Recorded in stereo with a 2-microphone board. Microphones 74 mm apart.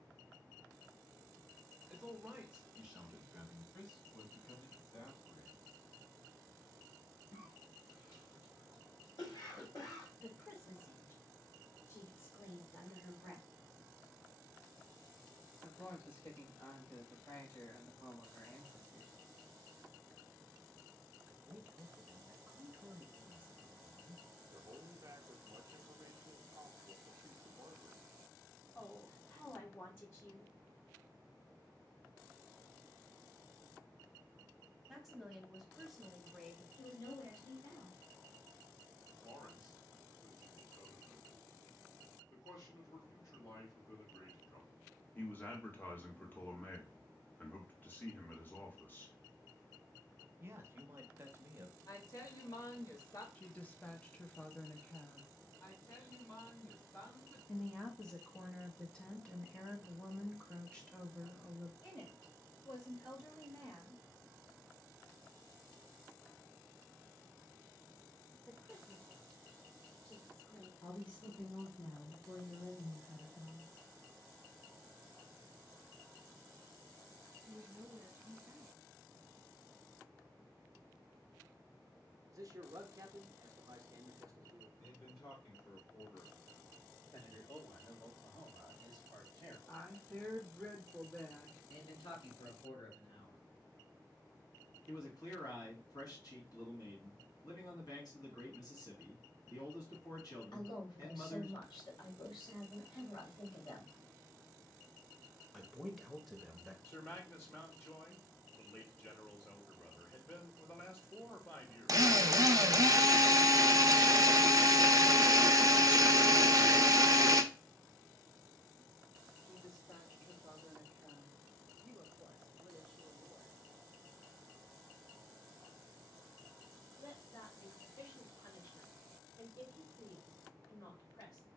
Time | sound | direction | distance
1.9 | a man speaking | 10° right (ahead or behind) | 1.0 m
3.7 | a man speaking | 45° left (ahead or behind) | 2.5 m
7.3 | a cough | 60° left (ahead or behind) | 2 m
10.2 | a woman speaking | 30° left (ahead or behind) | 1.2 m
15.6 | a man speaking | 40° left (ahead or behind) | 3 m
21.3 | a man speaking | 20° right (ahead or behind) | 0.8 m
24.5 | a man speaking | 45° right (ahead or behind) | 0.7 m
28.8 | a woman speaking | 35° left (ahead or behind) | 1.5 m
34.9 | a woman speaking | centre (ahead or behind) | 1.1 m
36.8 | a woman speaking | 75° left (ahead or behind) | 2.5 m
39.1 | a man speaking | 50° left (ahead or behind) | 1.5 m
45.1 | a man speaking | 25° left (ahead or behind) | 1.1 m
50.4 | a man speaking | 30° right (ahead or behind) | 0.7 m
51.9 | a woman speaking | 50° left (ahead or behind) | 1.2 m
53.4 | a woman speaking | 20° left (ahead or behind) | 0.6 m
55.6 | a woman speaking | 65° left (ahead or behind) | 3 m
57.5 | a woman speaking | 10° left (ahead or behind) | 0.7 m
61.8 | a woman speaking | 60° left (ahead or behind) | 3 m
68.5 | a woman speaking | 10° left (ahead or behind) | 0.9 m
70.8 | a woman speaking | 80° left | 1.9 m
77.5 | a woman speaking | 30° right (ahead or behind) | 0.8 m
82.3 | a man speaking | 45° right (ahead or behind) | 0.7 m
84.8 | a man speaking | 55° left (ahead or behind) | 2.5 m
87.1 | a man speaking | 60° left (ahead or behind) | 3 m
89.7 | a woman speaking | 25° left (ahead or behind) | 1.1 m
91.7 | a man speaking | 65° left (ahead or behind) | 2 m
94.9 | a man speaking | 55° left (ahead or behind) | 1.6 m
100.5 | a man speaking | 70° left (ahead or behind) | 2 m
105.5 | a man speaking | centre (ahead or behind) | 0.8 m
106.8 | a man speaking | 30° left (ahead or behind) | 1.1 m
111.9 | a drill | 50° right (ahead or behind) | 0.5 m
119.4 | a woman speaking | 55° left (ahead or behind) | 1.7 m
121.8 | a woman speaking | 5° right (ahead or behind) | 1.1 m
127.0 | a woman speaking | 55° left (ahead or behind) | 1.7 m